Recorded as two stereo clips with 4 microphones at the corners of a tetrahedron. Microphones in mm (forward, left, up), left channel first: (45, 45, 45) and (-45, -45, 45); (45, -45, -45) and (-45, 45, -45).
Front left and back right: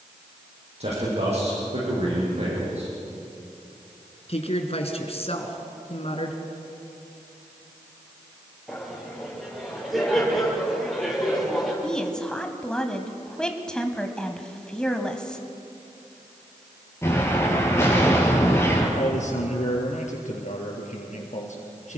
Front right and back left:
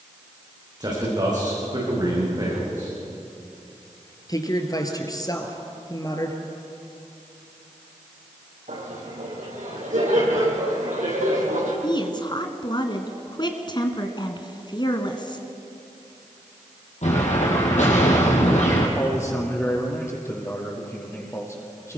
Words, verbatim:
Tested thus, the Korean fables. Take your advice to yourself, he muttered. He is hot-blooded, quick-tempered, and fearless. All this sounded very romantic to the daughter of the king of Naples. She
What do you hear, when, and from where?
0.8 s a man speaking: 170° right, 9 m
4.3 s a woman speaking: 15° left, 2.5 m
8.7 s laughter: 135° left, 6.5 m
11.8 s a woman speaking: 35° right, 1.8 m
17.0 s an explosion: 25° right, 5 m
19.0 s a man speaking: 25° left, 4.5 m